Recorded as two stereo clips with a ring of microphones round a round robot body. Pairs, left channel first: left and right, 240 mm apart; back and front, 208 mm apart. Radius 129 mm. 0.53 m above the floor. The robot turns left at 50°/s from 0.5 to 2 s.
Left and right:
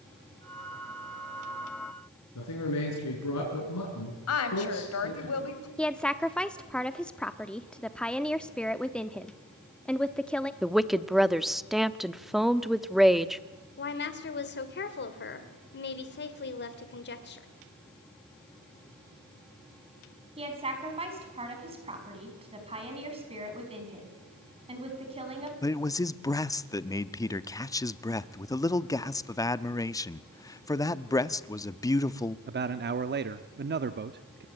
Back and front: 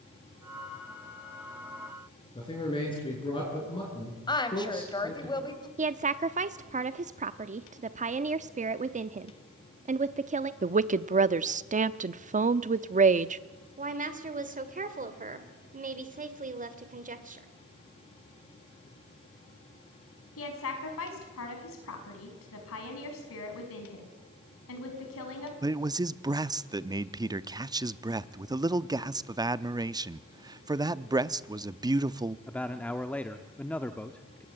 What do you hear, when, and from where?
2.4 s a man speaking: 115° left, 6.5 m
4.3 s a woman speaking: 110° left, 3.5 m
5.8 s a woman speaking: 5° left, 0.8 m
10.6 s a woman speaking: straight ahead, 0.8 m
13.8 s a woman speaking: 50° left, 1.9 m
20.4 s a woman speaking: 155° right, 5 m
25.6 s a man speaking: 40° left, 0.7 m
32.5 s a man speaking: 100° right, 0.8 m